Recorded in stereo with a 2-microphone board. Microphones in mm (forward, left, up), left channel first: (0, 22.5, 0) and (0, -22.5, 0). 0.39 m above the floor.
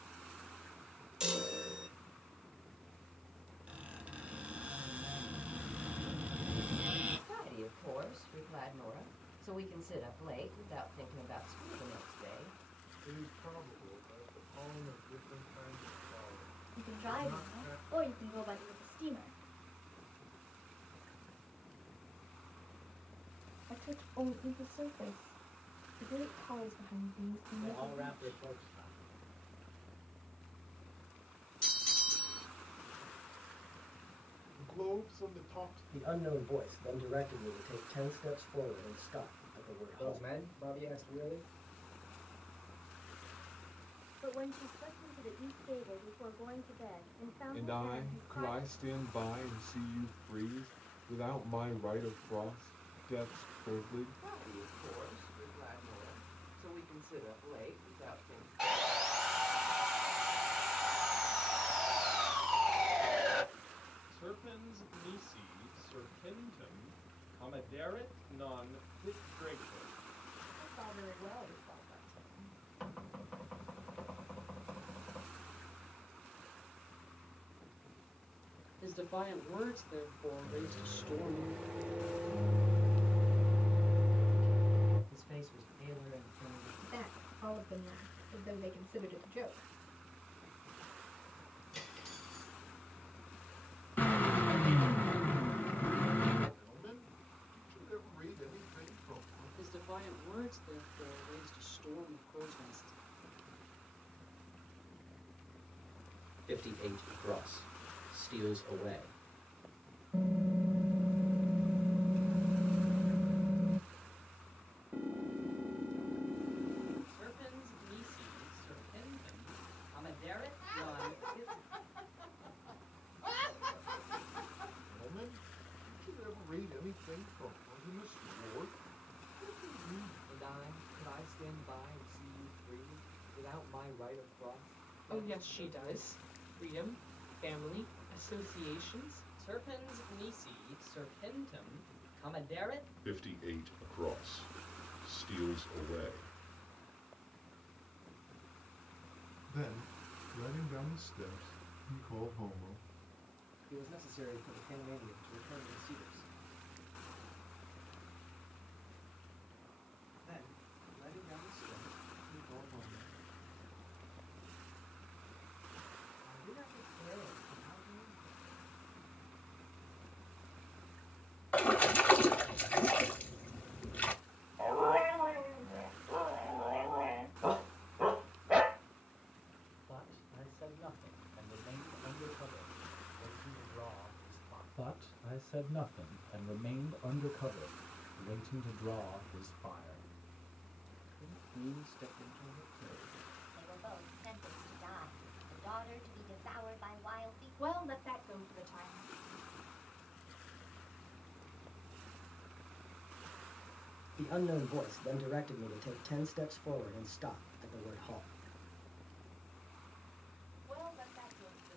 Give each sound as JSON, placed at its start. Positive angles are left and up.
{"t": 1.2, "sound": "a chime", "side_deg": -20, "distance_m": 0.5}
{"t": 3.7, "sound": "a squeak", "side_deg": -30, "distance_m": 0.7}
{"t": 7.3, "sound": "a woman speaking", "side_deg": 0, "distance_m": 1.8}
{"t": 13.0, "sound": "a man speaking", "side_deg": 5, "distance_m": 1.4}
{"t": 16.8, "sound": "a woman speaking", "side_deg": -40, "distance_m": 1.1}
{"t": 23.7, "sound": "a woman speaking", "side_deg": -35, "distance_m": 1.4}
{"t": 27.6, "sound": "a man speaking", "side_deg": -30, "distance_m": 0.9}
{"t": 31.6, "sound": "a bell", "side_deg": 15, "distance_m": 1.4}
{"t": 34.6, "sound": "a man speaking", "side_deg": 10, "distance_m": 1.0}
{"t": 35.9, "sound": "a man speaking", "side_deg": -35, "distance_m": 1.7}
{"t": 40.0, "sound": "a man speaking", "side_deg": 30, "distance_m": 1.6}
{"t": 44.2, "sound": "a woman speaking", "side_deg": 20, "distance_m": 0.9}
{"t": 47.5, "sound": "a man speaking", "side_deg": 15, "distance_m": 0.9}
{"t": 54.2, "sound": "a woman speaking", "side_deg": -35, "distance_m": 1.1}
{"t": 58.6, "sound": "sawing", "side_deg": -15, "distance_m": 1.0}
{"t": 64.1, "sound": "a man speaking", "side_deg": -10, "distance_m": 1.0}
{"t": 70.6, "sound": "a woman speaking", "side_deg": -25, "distance_m": 1.1}
{"t": 72.8, "sound": "knocking", "side_deg": 5, "distance_m": 1.3}
{"t": 78.8, "sound": "a woman speaking", "side_deg": 35, "distance_m": 1.3}
{"t": 80.4, "sound": "a microwave", "side_deg": -30, "distance_m": 0.6}
{"t": 85.1, "sound": "a man speaking", "side_deg": -5, "distance_m": 2.0}
{"t": 86.8, "sound": "a woman speaking", "side_deg": -45, "distance_m": 1.6}
{"t": 91.7, "sound": "cutlery clinking", "side_deg": 5, "distance_m": 0.7}
{"t": 94.0, "sound": "a drill", "side_deg": 40, "distance_m": 1.9}
{"t": 96.6, "sound": "a man speaking", "side_deg": 35, "distance_m": 1.7}
{"t": 99.6, "sound": "a woman speaking", "side_deg": 5, "distance_m": 0.9}
{"t": 106.5, "sound": "a man speaking", "side_deg": -30, "distance_m": 1.6}
{"t": 110.1, "sound": "typing on a keyboard", "side_deg": -45, "distance_m": 0.8}
{"t": 117.1, "sound": "a man speaking", "side_deg": 30, "distance_m": 1.9}
{"t": 120.6, "sound": "laughter", "side_deg": 40, "distance_m": 1.9}
{"t": 124.9, "sound": "a man speaking", "side_deg": -30, "distance_m": 0.9}
{"t": 130.3, "sound": "a man speaking", "side_deg": -15, "distance_m": 0.9}
{"t": 135.1, "sound": "a woman speaking", "side_deg": 40, "distance_m": 1.3}
{"t": 139.4, "sound": "a man speaking", "side_deg": 10, "distance_m": 1.4}
{"t": 143.1, "sound": "a man speaking", "side_deg": 5, "distance_m": 0.8}
{"t": 149.5, "sound": "a man speaking", "side_deg": 20, "distance_m": 1.4}
{"t": 153.7, "sound": "a man speaking", "side_deg": -35, "distance_m": 1.4}
{"t": 160.2, "sound": "a man speaking", "side_deg": -5, "distance_m": 1.6}
{"t": 166.2, "sound": "a man speaking", "side_deg": 45, "distance_m": 1.6}
{"t": 171.5, "sound": "a splash", "side_deg": 35, "distance_m": 0.6}
{"t": 174.6, "sound": "a dog barking", "side_deg": -20, "distance_m": 0.6}
{"t": 179.9, "sound": "a man speaking", "side_deg": 40, "distance_m": 1.4}
{"t": 184.8, "sound": "a man speaking", "side_deg": 20, "distance_m": 1.1}
{"t": 191.2, "sound": "a man speaking", "side_deg": 25, "distance_m": 1.1}
{"t": 193.6, "sound": "a woman speaking", "side_deg": -5, "distance_m": 1.8}
{"t": 197.6, "sound": "a woman speaking", "side_deg": 25, "distance_m": 1.2}
{"t": 204.2, "sound": "a man speaking", "side_deg": 15, "distance_m": 0.8}
{"t": 210.7, "sound": "a woman speaking", "side_deg": -5, "distance_m": 1.9}